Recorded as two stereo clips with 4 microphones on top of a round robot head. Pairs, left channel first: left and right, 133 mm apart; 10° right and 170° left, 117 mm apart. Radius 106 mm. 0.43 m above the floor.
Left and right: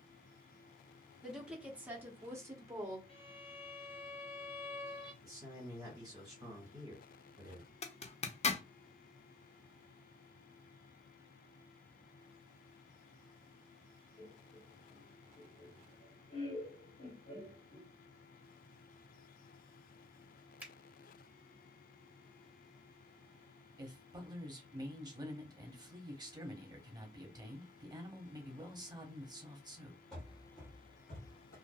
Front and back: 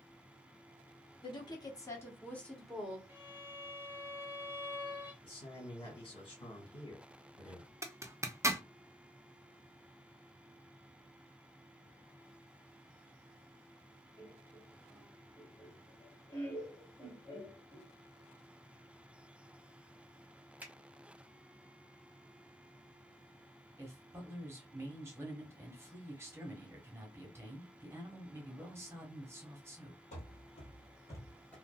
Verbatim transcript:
The duplicate set of worsted ball. The sound may not be so strong here, but if Butler's mange, liniment, and flea exterminator cannot be obtained, the animal may be well sodden with soft soap.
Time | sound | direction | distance
1.2 | a woman speaking | 5° right | 1.2 m
3.1 | a violin | 110° left | 1.1 m
5.2 | a man speaking | 35° right | 1.7 m
7.8 | a zipper | 110° left | 0.6 m
14.2 | laughter | 55° left | 1.9 m
20.6 | a finger snap | 145° right | 1.0 m
23.8 | a man speaking | 130° right | 1.0 m
30.1 | running footsteps | 5° left | 1.0 m